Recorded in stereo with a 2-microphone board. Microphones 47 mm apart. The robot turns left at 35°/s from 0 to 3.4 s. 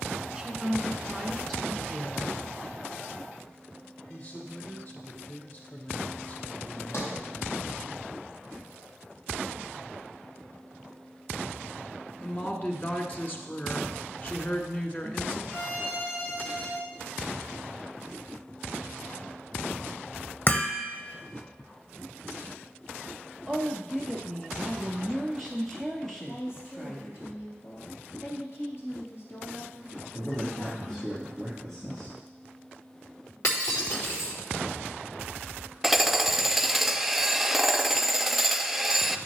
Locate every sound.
0.3 s a woman speaking: 155° right, 1.8 m; by 2.4 s 135° left, 1.8 m
4.1 s a man speaking: 55° left (ahead or behind), 4 m
6.9 s a sliding door: 70° left (ahead or behind), 2.5 m
12.2 s a woman speaking: 35° left (ahead or behind), 1.6 m
15.5 s a violin: 55° left (ahead or behind), 4.5 m
20.5 s hammering: 45° left (ahead or behind), 1.4 m
23.5 s a woman speaking: 10° left (ahead or behind), 2.5 m
26.3 s a woman speaking: 55° left (ahead or behind), 3 m
30.1 s a man speaking: 5° left (ahead or behind), 3 m
33.4 s breaking glass: 85° left, 5 m
35.8 s hammering: 5° right (ahead or behind), 0.5 m